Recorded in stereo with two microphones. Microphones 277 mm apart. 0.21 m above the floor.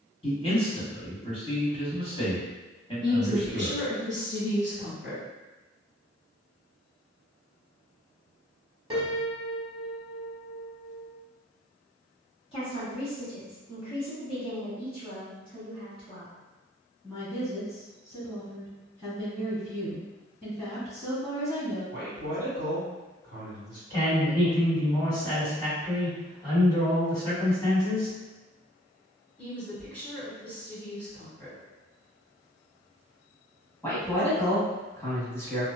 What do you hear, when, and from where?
0.2 s a man speaking: 20° left (ahead or behind), 1.0 m
3.0 s a woman speaking: 40° left (ahead or behind), 1.5 m
8.9 s a piano: 20° right (ahead or behind), 0.9 m
12.5 s a woman speaking: 20° left (ahead or behind), 1.3 m
17.0 s a woman speaking: 10° left (ahead or behind), 1.5 m
21.9 s a man speaking: 40° left (ahead or behind), 1.9 m
23.9 s a woman speaking: 15° left (ahead or behind), 2.0 m
29.4 s a woman speaking: 5° left (ahead or behind), 2.0 m
33.8 s a man speaking: 10° left (ahead or behind), 1.2 m